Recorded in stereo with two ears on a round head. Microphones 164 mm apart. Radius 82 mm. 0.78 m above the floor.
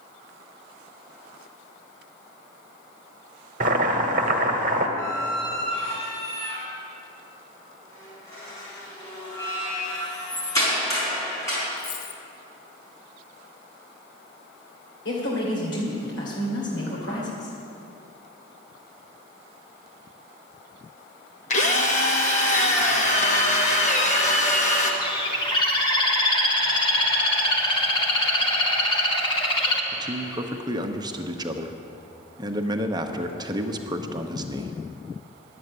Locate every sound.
3.6 s boiling: 45° right (ahead or behind), 1.0 m
5.0 s a squeak: 20° left (ahead or behind), 4.5 m
11.8 s a dropped coin: 70° left (ahead or behind), 1.5 m
15.1 s a woman speaking: 65° left (ahead or behind), 2.5 m
21.5 s a drill: 40° left (ahead or behind), 1.3 m
25.0 s a bird: 25° left (ahead or behind), 1.2 m
29.9 s a man speaking: 25° right (ahead or behind), 0.8 m